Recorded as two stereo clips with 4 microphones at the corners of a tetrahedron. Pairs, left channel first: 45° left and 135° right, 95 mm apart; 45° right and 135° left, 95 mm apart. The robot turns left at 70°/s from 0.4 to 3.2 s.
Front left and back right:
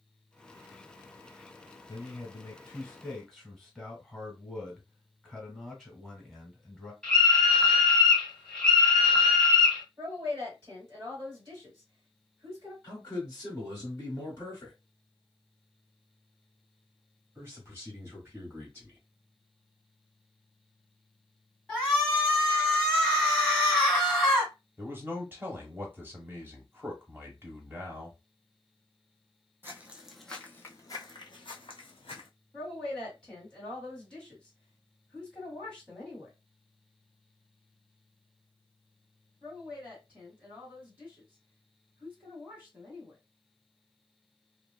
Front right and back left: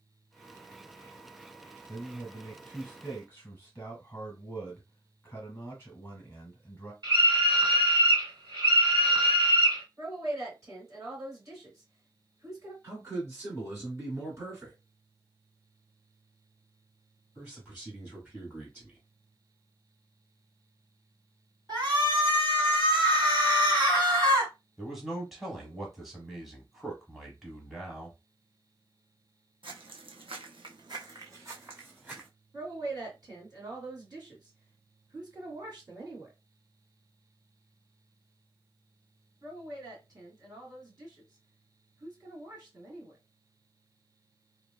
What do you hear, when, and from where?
1.9 s a man speaking: 50° left, 1.3 m; by 6.9 s 40° right, 1.3 m
7.0 s a scream: 120° left, 1.6 m
10.0 s a woman speaking: 175° left, 1.7 m
12.8 s a man speaking: 95° left, 1.5 m
17.4 s a man speaking: 175° right, 1.6 m
21.7 s a shout: 125° left, 2 m
24.8 s a man speaking: 140° right, 1.0 m
29.6 s footsteps: 160° left, 0.7 m; by 32.3 s 60° left, 1.2 m
32.5 s a woman speaking: 120° left, 1.9 m
39.4 s a woman speaking: 155° left, 1.5 m